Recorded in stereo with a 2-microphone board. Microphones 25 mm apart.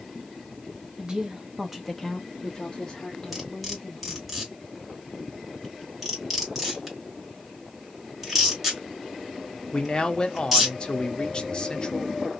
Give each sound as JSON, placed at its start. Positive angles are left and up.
{"t": 1.0, "sound": "a woman speaking", "side_deg": -30, "distance_m": 0.8}
{"t": 3.3, "sound": "cutlery clinking", "side_deg": -5, "distance_m": 1.6}
{"t": 9.7, "sound": "a man speaking", "side_deg": 35, "distance_m": 0.7}